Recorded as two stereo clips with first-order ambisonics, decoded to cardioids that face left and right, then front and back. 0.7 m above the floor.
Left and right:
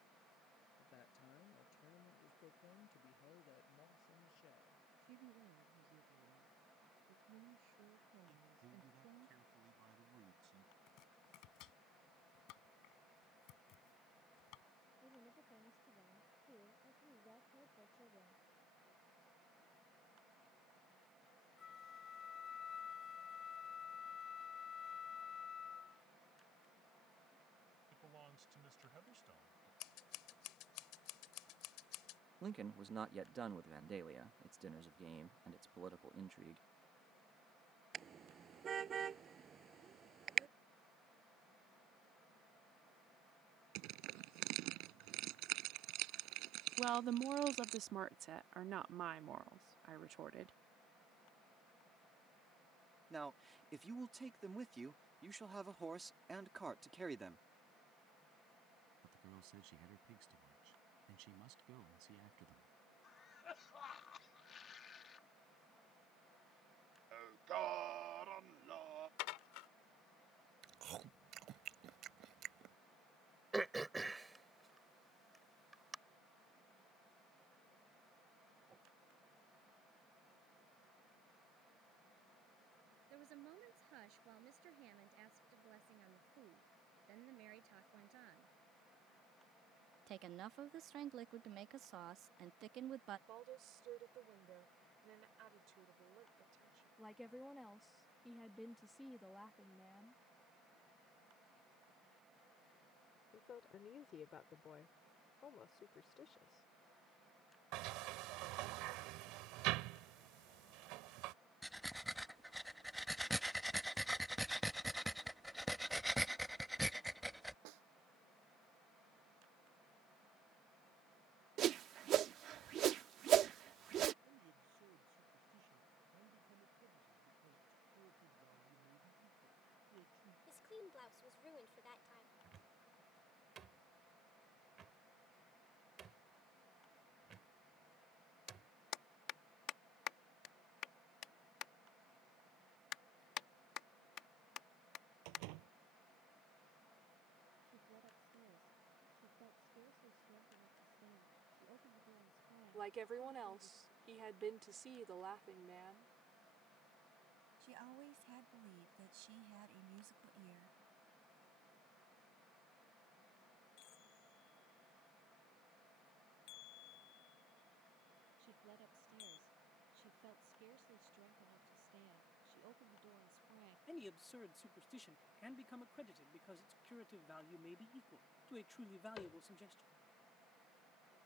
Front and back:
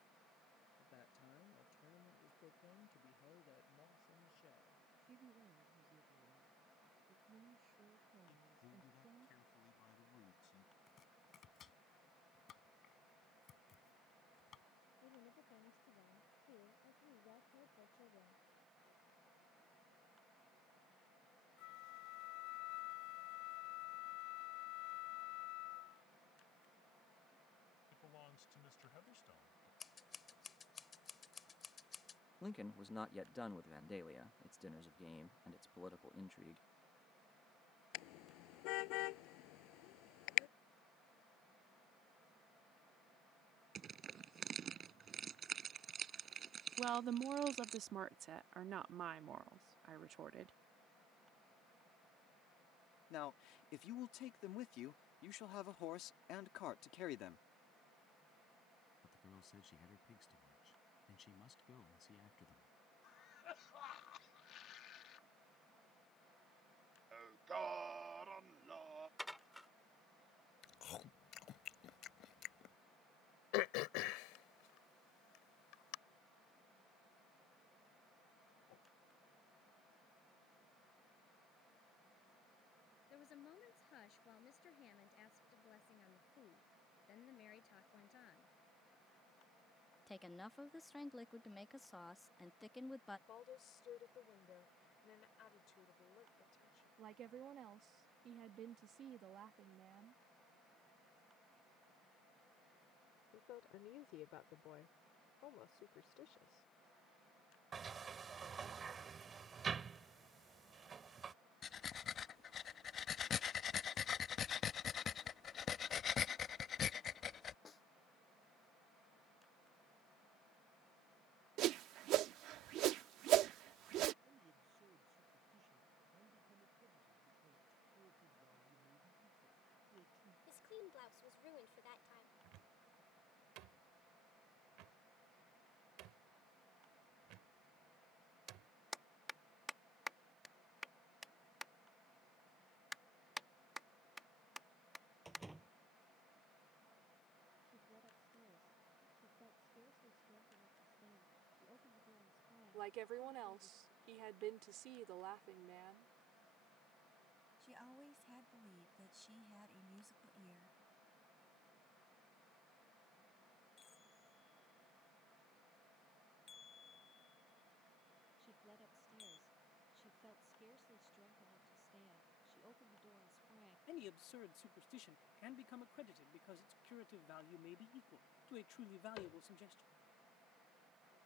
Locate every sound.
0.8 s a man speaking: 40° left; by 4.8 s 50° left
5.0 s a woman speaking: 115° right
8.3 s a man speaking: 40° right
10.9 s chopping: 60° left
15.0 s a woman speaking: straight ahead
21.6 s a flute: 25° left
27.9 s a man speaking: 30° right
29.8 s scissors: 70° left
32.4 s a man speaking: 70° right
37.9 s a car horn: 25° right
43.8 s crushing: 115° right
46.8 s a woman speaking: 130° right
53.1 s a man speaking: 15° right
59.0 s a man speaking: 65° right
63.0 s a cough: 35° left
67.1 s singing: 115° right
69.2 s dishes clattering: 90° left
70.6 s chewing: 45° right
73.5 s throat clearing: 10° right
78.7 s a whoosh: 15° right
83.1 s a woman speaking: 55° right
90.1 s a woman speaking: 80° right
93.3 s a woman speaking: 50° right
97.0 s a woman speaking: 175° left
103.3 s a woman speaking: 30° left
107.7 s a sliding door: 110° right
111.6 s breathing: straight ahead
117.7 s a snare drum: 70° right
121.6 s a whoosh: 140° right
124.2 s a man speaking: 115° right
130.5 s a woman speaking: 15° left
132.4 s a cupboard door: 150° right
138.5 s a clap: 85° left
145.2 s a door slam: 95° right
147.7 s a woman speaking: 95° right
152.7 s a woman speaking: 150° right
157.6 s a woman speaking: 90° right
163.8 s a chime: 65° left
168.4 s a woman speaking: 95° right
173.9 s a man speaking: 10° left
179.2 s a cupboard door: 30° left